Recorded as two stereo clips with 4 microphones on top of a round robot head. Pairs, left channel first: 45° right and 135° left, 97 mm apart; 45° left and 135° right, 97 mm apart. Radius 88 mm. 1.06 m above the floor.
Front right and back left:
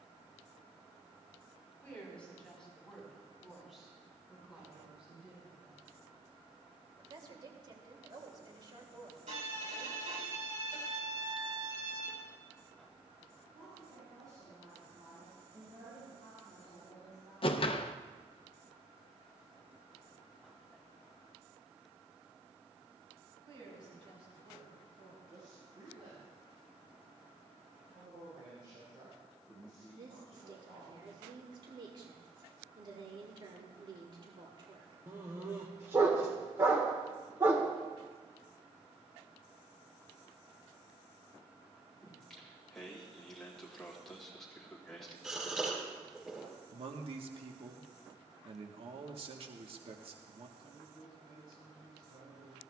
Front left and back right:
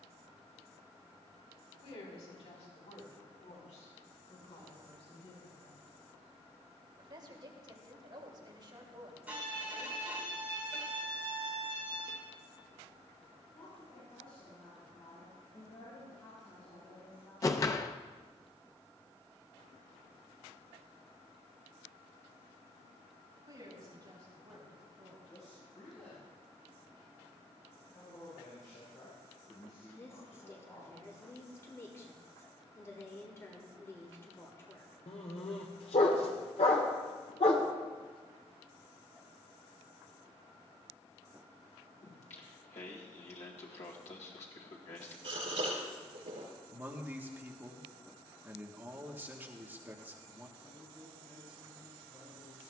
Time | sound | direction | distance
1.8 | a woman speaking | 30° left | 4 m
7.0 | a woman speaking | 175° right | 2.5 m
9.3 | a violin | 150° left | 3.5 m
13.5 | a woman speaking | 80° left | 6 m
17.4 | a whoosh | 10° right | 0.6 m
23.4 | a woman speaking | 170° left | 7 m
25.3 | a man speaking | 95° left | 5 m
30.0 | a woman speaking | 105° left | 1.8 m
35.1 | a dog barking | 70° left | 1.4 m
42.0 | singing | 45° left | 1.9 m
45.2 | a gasp | 140° right | 5.5 m
46.7 | a man speaking | 155° left | 1.3 m
50.6 | a man speaking | 100° left | 6.5 m